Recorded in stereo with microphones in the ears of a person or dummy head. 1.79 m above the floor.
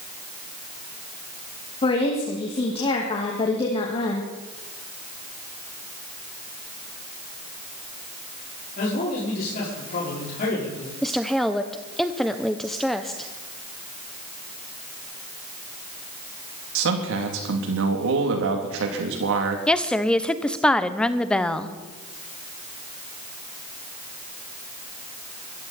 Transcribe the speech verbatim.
For an instant he seemed terrified, but he did not run. As long as we discussed the problem entirely with... Mister Hale looked infinitely distressed. Some cats come to know all about the treacherous wire. Yes, sir, he has hit the spot and rung the bell.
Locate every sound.
1.8 s a woman speaking: 25° left (ahead or behind), 2 m
8.8 s a man speaking: 55° left (ahead or behind), 6 m
11.0 s a woman speaking: 10° left (ahead or behind), 0.9 m
16.8 s a man speaking: 75° right (ahead or behind), 3 m
19.7 s a woman speaking: centre (ahead or behind), 0.9 m